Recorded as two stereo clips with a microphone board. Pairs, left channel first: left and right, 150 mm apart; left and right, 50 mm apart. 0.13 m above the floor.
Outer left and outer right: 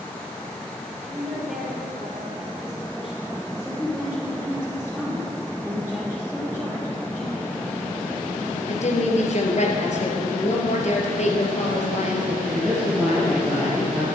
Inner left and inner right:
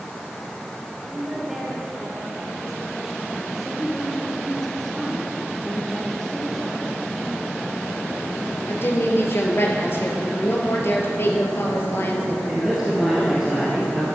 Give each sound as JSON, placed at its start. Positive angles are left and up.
{"t": 1.1, "sound": "a woman speaking", "side_deg": -5, "distance_m": 2.5}
{"t": 3.5, "sound": "a woman speaking", "side_deg": -5, "distance_m": 3.5}
{"t": 8.7, "sound": "a woman speaking", "side_deg": 50, "distance_m": 2.5}
{"t": 12.5, "sound": "a man speaking", "side_deg": -10, "distance_m": 2.0}